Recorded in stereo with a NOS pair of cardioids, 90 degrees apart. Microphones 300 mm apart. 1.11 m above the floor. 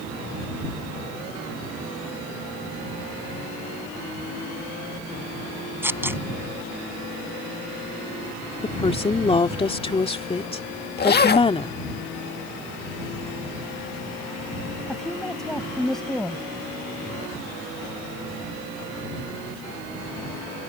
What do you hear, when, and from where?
5.8 s tearing paper: 5° right
8.6 s a woman speaking: 20° left
11.0 s a zipper: 35° left
14.9 s a woman speaking: straight ahead